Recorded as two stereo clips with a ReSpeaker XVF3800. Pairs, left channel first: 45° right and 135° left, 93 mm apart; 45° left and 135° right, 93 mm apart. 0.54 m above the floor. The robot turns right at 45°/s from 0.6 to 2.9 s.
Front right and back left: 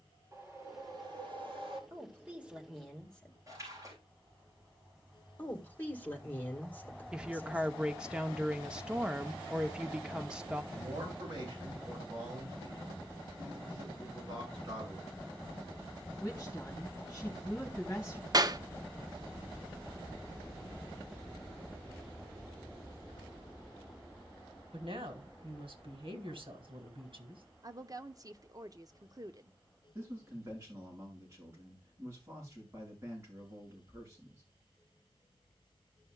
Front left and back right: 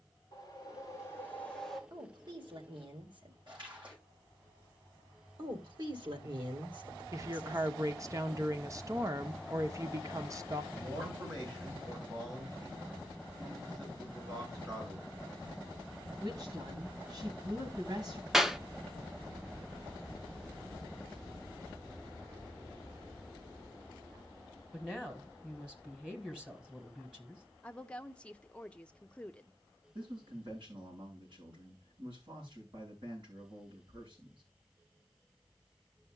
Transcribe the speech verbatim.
Oh, please let me in, said the dog. Oh, please let me in, said the If your car breaks down during a storm, or if you become stuck... For more information or to volunteer, visit LibriVox dot org. Which done, she flew up the restaurant. But now, you must behave yourself, little Hooches. I will go and see if the orgy is concluded. This was conventional among the children, and was fostered by the banter of older persons.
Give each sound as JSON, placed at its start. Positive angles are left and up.
{"t": 0.3, "sound": "a whoosh", "azimuth_deg": 80, "distance_m": 2.5}
{"t": 1.9, "sound": "a woman speaking", "azimuth_deg": -170, "distance_m": 1.9}
{"t": 3.5, "sound": "a splash", "azimuth_deg": -170, "distance_m": 6.5}
{"t": 5.4, "sound": "a woman speaking", "azimuth_deg": -115, "distance_m": 2.0}
{"t": 7.1, "sound": "a woman speaking", "azimuth_deg": -150, "distance_m": 0.7}
{"t": 10.7, "sound": "a man speaking", "azimuth_deg": 175, "distance_m": 7.5}
{"t": 16.2, "sound": "a woman speaking", "azimuth_deg": -110, "distance_m": 3.0}
{"t": 18.3, "sound": "a clap", "azimuth_deg": 140, "distance_m": 0.6}
{"t": 24.7, "sound": "a woman speaking", "azimuth_deg": 145, "distance_m": 2.5}
{"t": 27.6, "sound": "a woman speaking", "azimuth_deg": 120, "distance_m": 0.8}
{"t": 29.9, "sound": "a man speaking", "azimuth_deg": -165, "distance_m": 6.0}